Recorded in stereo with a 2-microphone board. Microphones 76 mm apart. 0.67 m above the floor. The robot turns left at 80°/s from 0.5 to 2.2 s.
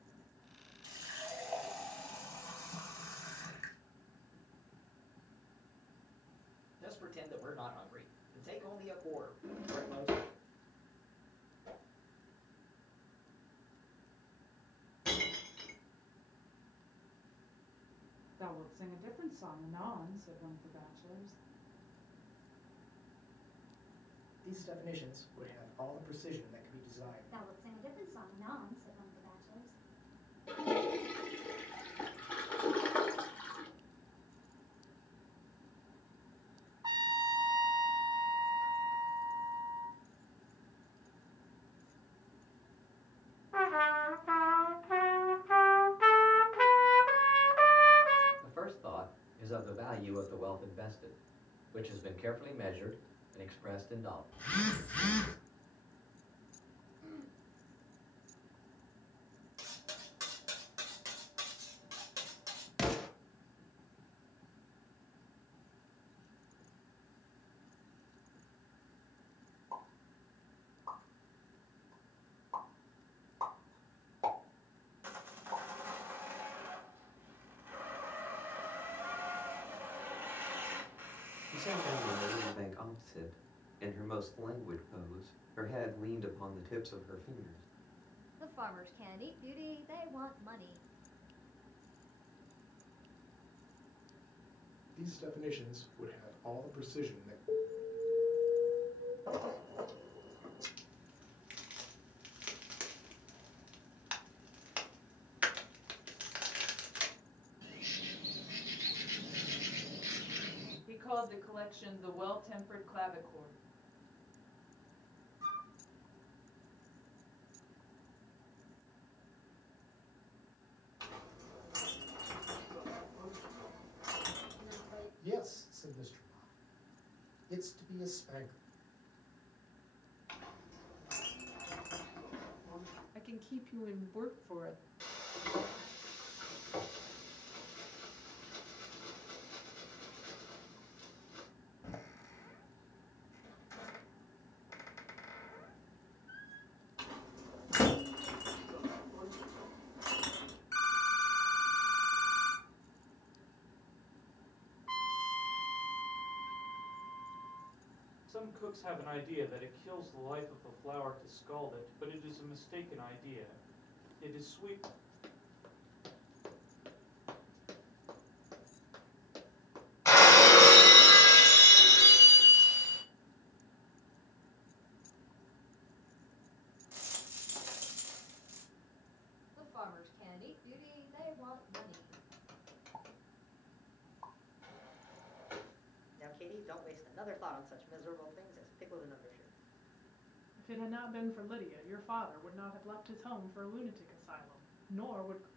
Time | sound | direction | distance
0.8 | a running tap | 105° right | 1.0 m
6.8 | a man speaking | 15° right (ahead or behind) | 1.2 m
9.4 | a drawer | 25° right (ahead or behind) | 0.6 m
11.7 | a whoosh | 75° right (ahead or behind) | 1.8 m
15.1 | breaking glass | 10° left (ahead or behind) | 1.1 m
18.4 | a woman speaking | 55° right (ahead or behind) | 1.0 m
24.4 | a man speaking | 35° right (ahead or behind) | 2.5 m
27.3 | a woman speaking | 40° right (ahead or behind) | 1.5 m
30.5 | a toilet flushing | 20° left (ahead or behind) | 0.7 m
36.8 | a trumpet | 65° right (ahead or behind) | 0.5 m
43.5 | a trumpet | 5° left (ahead or behind) | 0.6 m
48.4 | a man speaking | 20° right (ahead or behind) | 1.3 m
54.3 | a phone buzzing | 20° left (ahead or behind) | 0.5 m
57.0 | throat clearing | 40° right (ahead or behind) | 2 m
59.6 | cutlery clinking | 50° right (ahead or behind) | 1.1 m
62.8 | an explosion | centre (ahead or behind) | 0.7 m
69.7 | a pop | 55° right (ahead or behind) | 1.2 m
75.0 | sawing | 30° right (ahead or behind) | 0.6 m
81.5 | a man speaking | centre (ahead or behind) | 1.2 m
88.4 | a woman speaking | 30° right (ahead or behind) | 0.5 m
95.0 | a man speaking | 15° right (ahead or behind) | 1.4 m
97.5 | an alarm | 30° right (ahead or behind) | 2 m
99.3 | a splash | 55° right (ahead or behind) | 0.8 m
100.8 | a crack | 20° right (ahead or behind) | 0.8 m
107.6 | a bird | 45° right (ahead or behind) | 1.0 m
110.9 | a woman speaking | 20° right (ahead or behind) | 1.2 m
115.4 | a flute | 50° right (ahead or behind) | 0.6 m
121.0 | a clink | 65° right (ahead or behind) | 1.3 m
125.2 | a man speaking | 60° right (ahead or behind) | 1.8 m
130.3 | a clink | 25° left (ahead or behind) | 1.1 m
133.2 | a woman speaking | 5° right (ahead or behind) | 0.7 m
135.0 | frying | 15° left (ahead or behind) | 1.1 m
141.8 | a door slam | 40° left (ahead or behind) | 0.6 m
147.0 | a clink | 80° right | 1.3 m
150.7 | a phone ringing | 45° left (ahead or behind) | 0.9 m
154.9 | a trumpet | 10° left (ahead or behind) | 0.5 m
158.3 | a man speaking | 10° right (ahead or behind) | 1.8 m
164.8 | running footsteps | 25° left (ahead or behind) | 1.4 m
170.1 | breaking glass | 40° left (ahead or behind) | 0.7 m
176.9 | a rattle | 30° right (ahead or behind) | 0.7 m
179.6 | a woman speaking | 65° right (ahead or behind) | 1.4 m
181.6 | a crack | 15° right (ahead or behind) | 1.8 m
182.9 | a pop | 5° right (ahead or behind) | 0.6 m
184.6 | a sliding door | 25° right (ahead or behind) | 0.9 m
186.2 | a man speaking | centre (ahead or behind) | 0.8 m
190.6 | a woman speaking | 15° right (ahead or behind) | 0.7 m